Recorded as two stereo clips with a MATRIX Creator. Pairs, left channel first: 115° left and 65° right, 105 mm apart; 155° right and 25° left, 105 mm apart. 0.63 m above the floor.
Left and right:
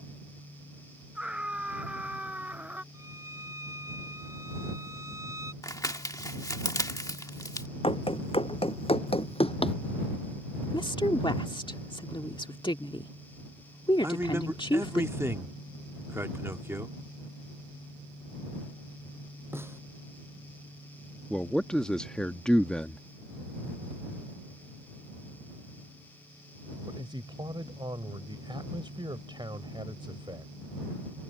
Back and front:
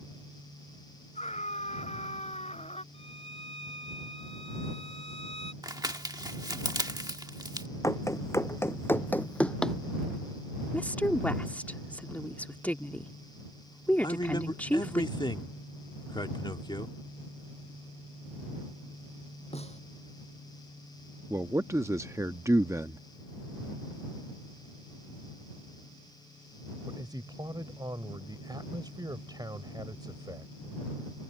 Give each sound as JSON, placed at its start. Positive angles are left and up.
{"t": 1.1, "sound": "a scream", "azimuth_deg": -150}
{"t": 2.9, "sound": "a violin", "azimuth_deg": -130}
{"t": 5.6, "sound": "crumpling", "azimuth_deg": 65}
{"t": 7.8, "sound": "running footsteps", "azimuth_deg": 140}
{"t": 10.7, "sound": "a woman speaking", "azimuth_deg": 130}
{"t": 14.0, "sound": "a man speaking", "azimuth_deg": -125}
{"t": 19.5, "sound": "a snare drum", "azimuth_deg": -135}
{"t": 21.3, "sound": "a man speaking", "azimuth_deg": 40}
{"t": 26.9, "sound": "a man speaking", "azimuth_deg": -25}